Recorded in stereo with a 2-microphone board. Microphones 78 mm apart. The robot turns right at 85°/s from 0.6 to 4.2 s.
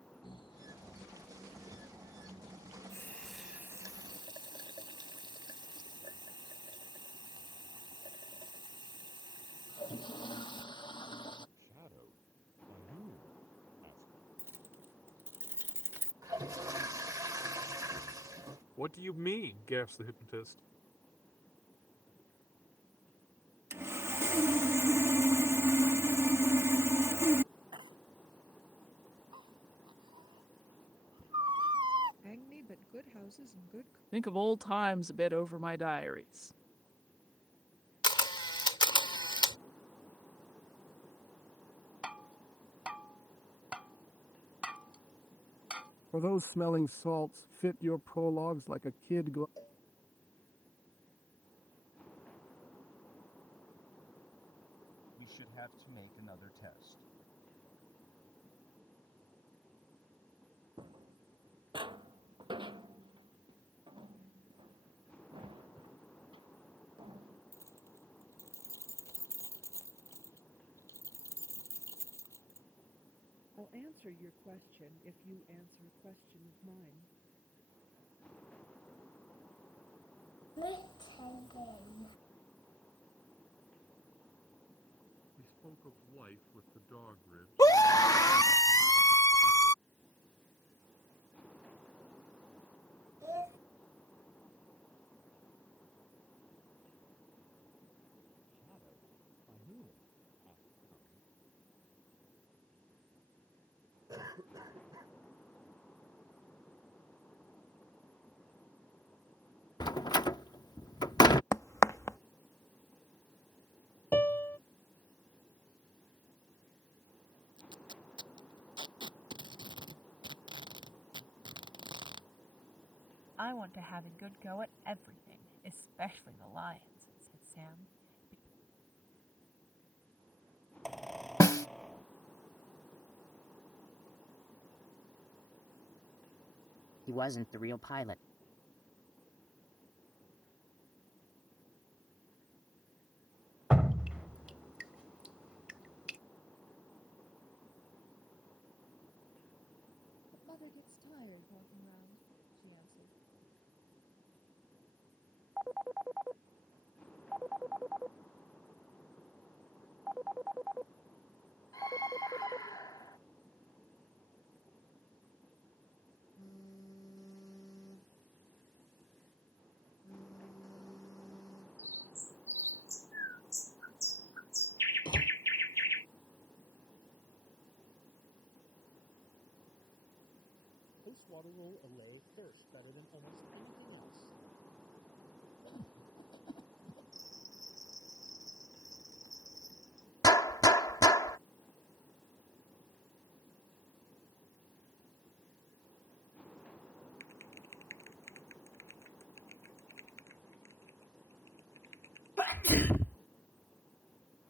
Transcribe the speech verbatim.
What do you mean? Gasped the hypnotist. Agony, but good houses and good... Think of old times a bit over my diaries. For those smelling salts fit your prologues like a kid go... We should have to make another test. I'll answer your question if you answer a question of mine. Pretending. We spoke of life with the dog ribs. I want to have a good go at everything, especially the lions, said Sam. He wasn't the real pilot. Mother gets tired walking around, she answered. This water will allay thirst better than almost anything else.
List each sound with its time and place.
0.2 s snoring: 105° left; by 2.8 s 65° right
2.9 s a running tap: 140° left; by 10.6 s 110° right
9.7 s a toilet flushing: 80° left
11.6 s a man speaking: 35° right (ahead or behind)
14.4 s keys jangling: 25° right (ahead or behind)
16.2 s a toilet flushing: 45° right (ahead or behind)
18.8 s a man speaking: 35° left (ahead or behind)
23.7 s sawing: 35° right (ahead or behind)
27.7 s a baby crying: 85° right
32.2 s a woman speaking: 5° right (ahead or behind)
34.1 s a woman speaking: 5° right (ahead or behind)
38.0 s a camera shutter: 70° left (ahead or behind)
42.0 s tapping: 15° right (ahead or behind)
46.1 s a man speaking: 30° left (ahead or behind)
49.6 s a cowbell: 45° left (ahead or behind)
55.2 s a man speaking: 55° left (ahead or behind)
60.8 s footsteps: 75° right (ahead or behind); by 67.4 s 85° right
67.5 s keys jangling: 35° left (ahead or behind)
73.6 s a woman speaking: 20° right (ahead or behind)
80.6 s a child speaking: 80° left
85.4 s a man speaking: 20° left (ahead or behind)
87.6 s a scream: 45° left (ahead or behind)
93.2 s a child speaking: 35° right (ahead or behind)
98.5 s a man speaking: 10° right (ahead or behind)
104.1 s a cough: 50° right (ahead or behind)
109.8 s a door slam: 55° left (ahead or behind)
111.5 s a crack: 35° left (ahead or behind)
114.1 s a piano: 25° left (ahead or behind)
117.6 s tape being pulled: 70° right (ahead or behind)
123.4 s a woman speaking: 25° right (ahead or behind)
128.4 s a squeak: centre (ahead or behind)
131.4 s a snare drum: 45° left (ahead or behind)
137.1 s a man speaking: 50° left (ahead or behind)
143.7 s dripping: 10° right (ahead or behind)
150.3 s a woman speaking: 60° left (ahead or behind)
155.6 s a phone ringing: 10° right (ahead or behind)
161.7 s a scream: 45° left (ahead or behind)
166.4 s a phone buzzing: 45° left (ahead or behind)
171.8 s a bird: 35° left (ahead or behind)
175.1 s a door slam: 65° left (ahead or behind)
181.1 s a man speaking: 60° left (ahead or behind)
185.6 s a whoosh: 70° left (ahead or behind)
187.1 s a bell: 40° left (ahead or behind)
190.2 s a gunshot: 50° left (ahead or behind)
197.2 s typing on a keyboard: 35° left (ahead or behind)
202.4 s a sneeze: 25° left (ahead or behind)